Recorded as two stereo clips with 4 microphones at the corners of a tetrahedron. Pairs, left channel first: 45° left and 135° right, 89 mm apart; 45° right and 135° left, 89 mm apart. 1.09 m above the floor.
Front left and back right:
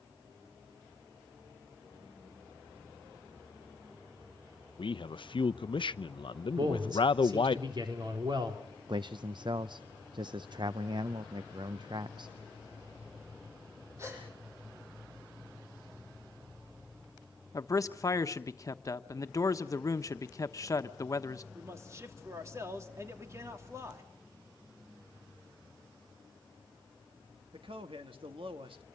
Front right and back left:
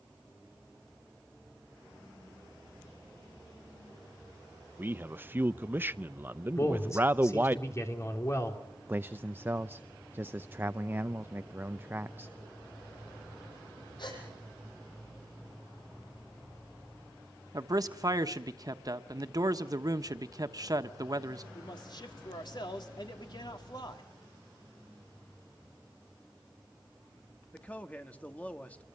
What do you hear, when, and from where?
4.8 s a man speaking: 70° left, 0.6 m
6.6 s a man speaking: 100° right, 3.5 m
8.9 s a man speaking: 160° right, 0.6 m
14.0 s a gasp: 75° right, 7.5 m
17.5 s a man speaking: 95° left, 1.2 m
21.5 s a man speaking: 80° right, 3 m
27.5 s a man speaking: 120° right, 1.6 m